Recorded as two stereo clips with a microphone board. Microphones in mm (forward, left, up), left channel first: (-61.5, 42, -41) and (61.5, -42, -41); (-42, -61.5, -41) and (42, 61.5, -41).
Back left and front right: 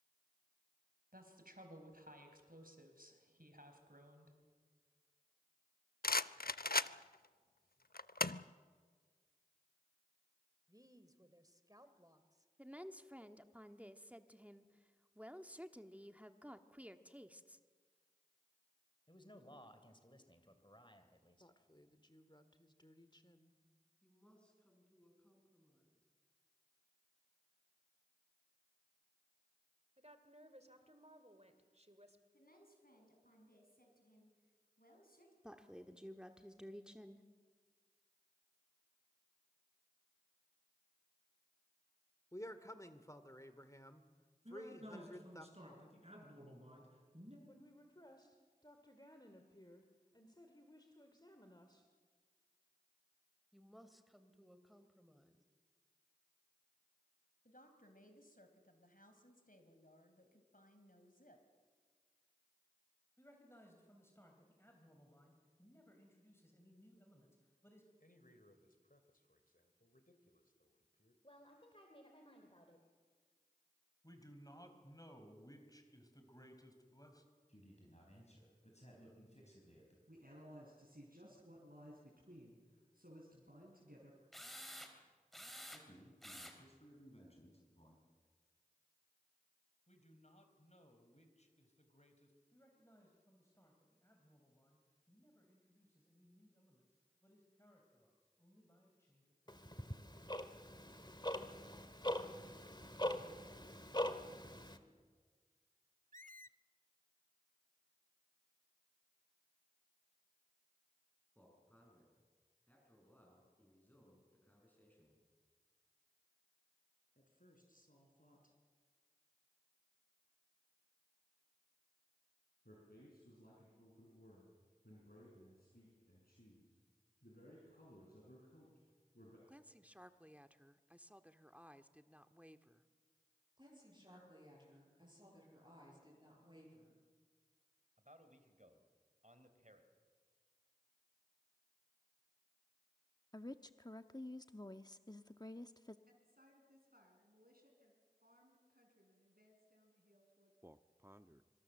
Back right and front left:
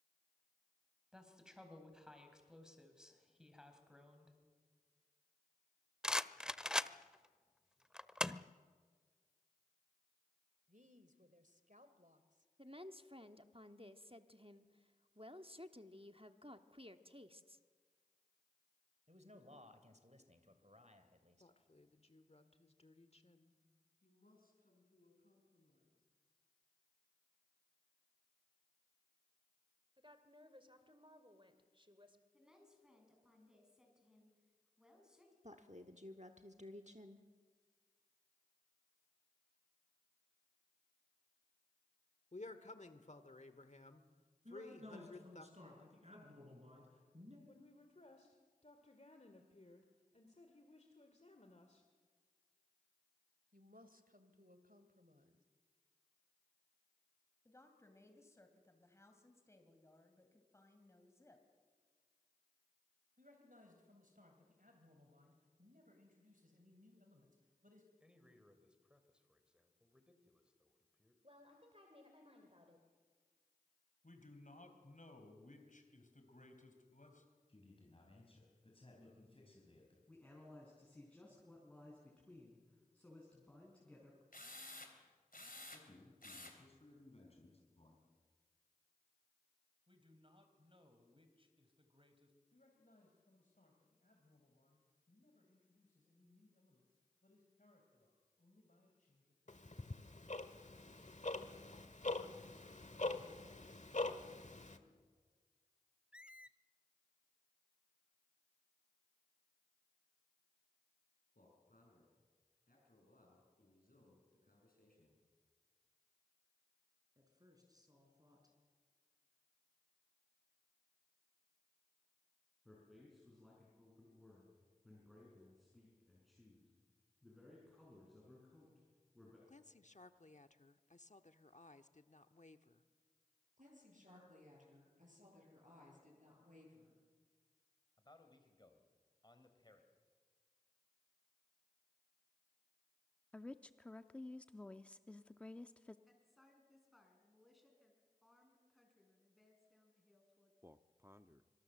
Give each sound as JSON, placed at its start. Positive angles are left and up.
{"t": 1.1, "sound": "a woman speaking", "azimuth_deg": -30, "distance_m": 4.0}
{"t": 6.0, "sound": "a rattle", "azimuth_deg": 140, "distance_m": 0.6}
{"t": 10.7, "sound": "a woman speaking", "azimuth_deg": 30, "distance_m": 2.0}
{"t": 12.6, "sound": "a woman speaking", "azimuth_deg": 40, "distance_m": 1.1}
{"t": 19.1, "sound": "a man speaking", "azimuth_deg": 90, "distance_m": 2.5}
{"t": 21.4, "sound": "a woman speaking", "azimuth_deg": -160, "distance_m": 1.8}
{"t": 24.0, "sound": "a woman speaking", "azimuth_deg": -130, "distance_m": 6.0}
{"t": 30.0, "sound": "a woman speaking", "azimuth_deg": 5, "distance_m": 2.0}
{"t": 32.3, "sound": "a woman speaking", "azimuth_deg": 140, "distance_m": 6.0}
{"t": 35.4, "sound": "a woman speaking", "azimuth_deg": 50, "distance_m": 1.1}
{"t": 42.3, "sound": "a man speaking", "azimuth_deg": -150, "distance_m": 1.7}
{"t": 44.5, "sound": "a man speaking", "azimuth_deg": 15, "distance_m": 7.5}
{"t": 47.5, "sound": "a woman speaking", "azimuth_deg": -155, "distance_m": 2.0}
{"t": 53.5, "sound": "a woman speaking", "azimuth_deg": 55, "distance_m": 2.0}
{"t": 57.5, "sound": "a woman speaking", "azimuth_deg": 165, "distance_m": 2.5}
{"t": 63.2, "sound": "a man speaking", "azimuth_deg": 75, "distance_m": 3.5}
{"t": 68.0, "sound": "a man speaking", "azimuth_deg": 140, "distance_m": 2.5}
{"t": 71.2, "sound": "a woman speaking", "azimuth_deg": 100, "distance_m": 2.5}
{"t": 74.0, "sound": "a man speaking", "azimuth_deg": -150, "distance_m": 3.5}
{"t": 77.5, "sound": "a man speaking", "azimuth_deg": -175, "distance_m": 4.5}
{"t": 80.1, "sound": "a man speaking", "azimuth_deg": -40, "distance_m": 4.5}
{"t": 84.3, "sound": "a drill", "azimuth_deg": -125, "distance_m": 3.5}
{"t": 85.7, "sound": "a man speaking", "azimuth_deg": -170, "distance_m": 4.5}
{"t": 89.9, "sound": "a man speaking", "azimuth_deg": 110, "distance_m": 3.5}
{"t": 92.5, "sound": "a man speaking", "azimuth_deg": -145, "distance_m": 4.0}
{"t": 99.5, "sound": "ticking", "azimuth_deg": -155, "distance_m": 1.4}
{"t": 106.1, "sound": "a squeak", "azimuth_deg": -25, "distance_m": 0.6}
{"t": 111.3, "sound": "a man speaking", "azimuth_deg": -135, "distance_m": 7.5}
{"t": 117.2, "sound": "a woman speaking", "azimuth_deg": 120, "distance_m": 5.5}
{"t": 122.7, "sound": "a man speaking", "azimuth_deg": 145, "distance_m": 6.0}
{"t": 129.5, "sound": "a woman speaking", "azimuth_deg": -115, "distance_m": 1.0}
{"t": 133.6, "sound": "a woman speaking", "azimuth_deg": 25, "distance_m": 10.0}
{"t": 138.0, "sound": "a man speaking", "azimuth_deg": -65, "distance_m": 2.5}
{"t": 143.3, "sound": "a woman speaking", "azimuth_deg": 165, "distance_m": 0.6}
{"t": 146.1, "sound": "a woman speaking", "azimuth_deg": -35, "distance_m": 5.5}
{"t": 150.6, "sound": "a man speaking", "azimuth_deg": 10, "distance_m": 0.6}